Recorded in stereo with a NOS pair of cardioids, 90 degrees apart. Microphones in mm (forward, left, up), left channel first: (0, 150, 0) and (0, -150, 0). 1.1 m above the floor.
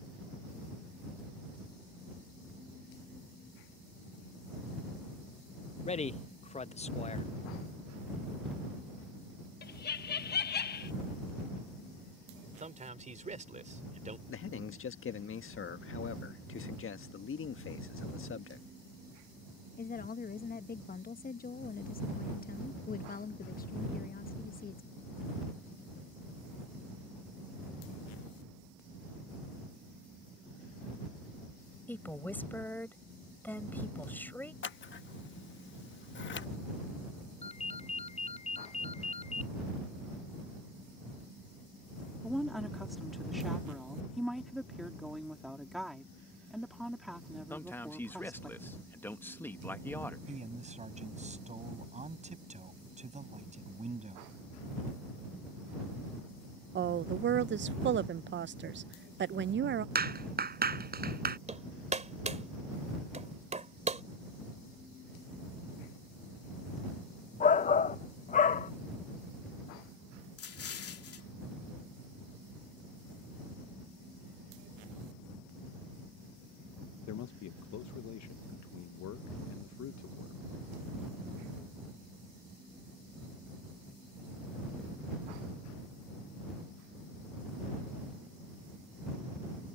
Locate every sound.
5.8 s a man speaking: 20° left
9.6 s laughter: 35° left
12.6 s a man speaking: 25° right
14.3 s a man speaking: 45° left
19.8 s a woman speaking: 30° left
31.9 s a woman speaking: 5° left
34.6 s scissors: 40° left
37.4 s a ringtone: 20° left
42.2 s a woman speaking: straight ahead
47.5 s a man speaking: 5° left
50.3 s a man speaking: 25° right
56.8 s a woman speaking: 40° right
60.0 s a clap: 30° right
61.5 s hammering: 25° right
67.4 s a shout: 25° left
70.4 s an explosion: 50° left
77.1 s a man speaking: 65° left